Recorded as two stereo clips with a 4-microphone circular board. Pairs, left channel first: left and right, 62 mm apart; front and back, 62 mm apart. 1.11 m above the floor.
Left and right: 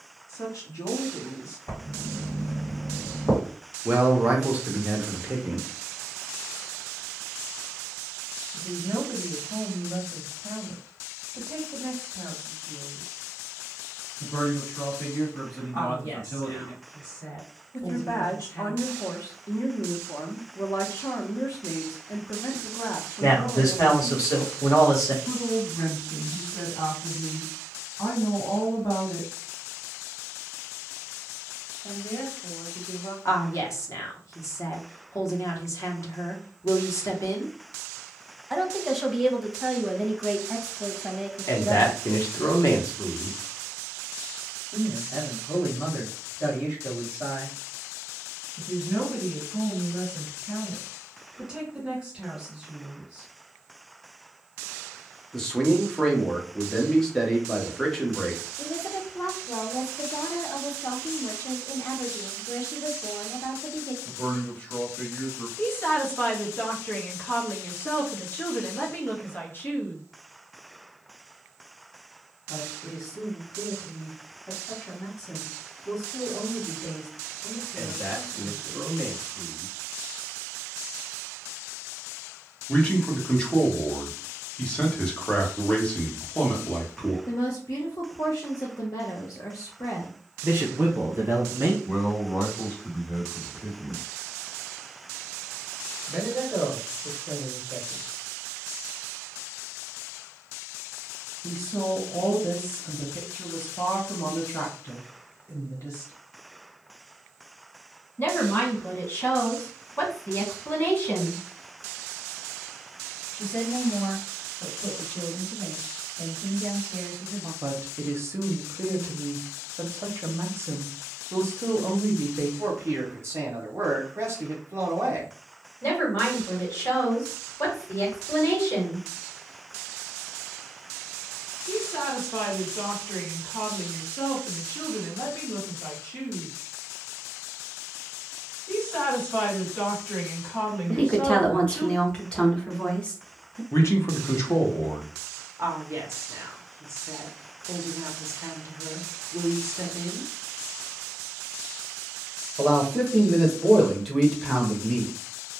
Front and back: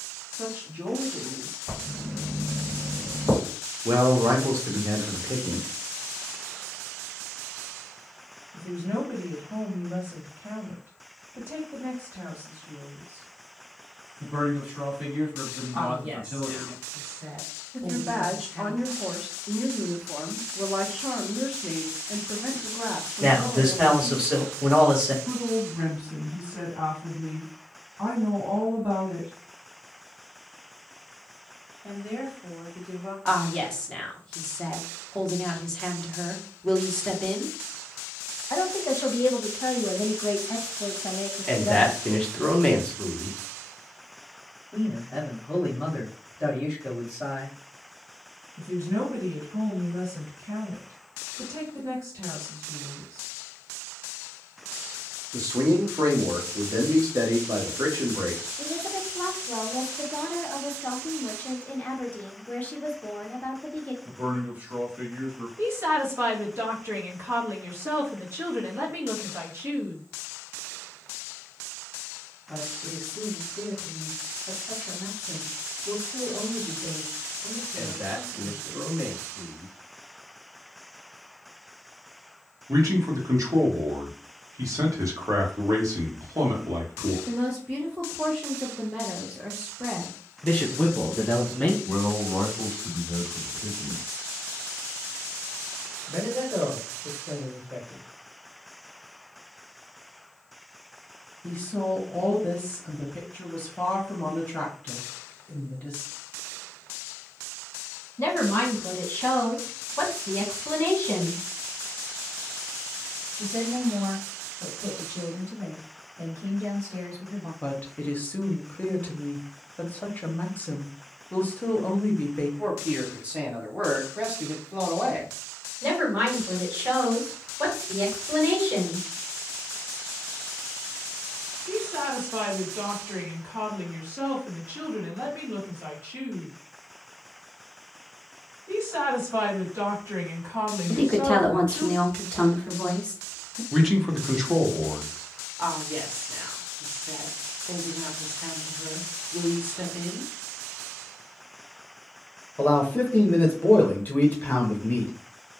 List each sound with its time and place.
0.3 s a woman speaking: 120° left, 0.9 m
1.7 s writing: 125° left, 1.3 m
3.9 s a man speaking: 155° right, 0.7 m
8.5 s a woman speaking: 135° right, 0.8 m
14.2 s a man speaking: 115° left, 1.5 m
15.7 s a woman speaking: 120° left, 1.3 m
17.7 s a woman speaking: 95° left, 0.7 m
23.2 s a man speaking: 105° left, 1.0 m
25.2 s a woman speaking: 120° left, 1.5 m
31.8 s a woman speaking: 85° left, 1.0 m
33.2 s a woman speaking: 80° left, 0.7 m
38.5 s a woman speaking: straight ahead, 0.6 m
41.5 s a man speaking: 80° left, 0.7 m
44.7 s a man speaking: 105° left, 1.2 m
48.6 s a woman speaking: 165° right, 1.4 m
55.3 s a man speaking: 175° left, 0.7 m
58.6 s a woman speaking: 60° left, 0.6 m
64.0 s a man speaking: 135° left, 0.8 m
65.6 s a woman speaking: 140° left, 0.8 m
72.5 s a woman speaking: 90° left, 1.2 m
77.8 s a man speaking: 145° left, 1.0 m
82.7 s a man speaking: 165° left, 0.8 m
87.3 s a woman speaking: 105° left, 0.5 m
90.4 s a man speaking: 65° right, 0.9 m
91.8 s a man speaking: 145° left, 1.1 m
96.1 s a man speaking: 175° left, 1.2 m
101.4 s a woman speaking: 65° left, 1.0 m
108.2 s a woman speaking: 45° left, 1.1 m
113.3 s a woman speaking: 160° left, 1.2 m
117.6 s a woman speaking: 55° right, 0.6 m
122.6 s a man speaking: 115° right, 0.8 m
125.8 s a woman speaking: 125° left, 1.3 m
131.7 s a woman speaking: 125° left, 1.1 m
138.7 s a woman speaking: 155° left, 1.2 m
140.9 s a woman speaking: 50° left, 0.6 m
143.7 s a man speaking: 90° left, 0.6 m
145.6 s a woman speaking: 125° right, 0.6 m
152.6 s a man speaking: straight ahead, 0.6 m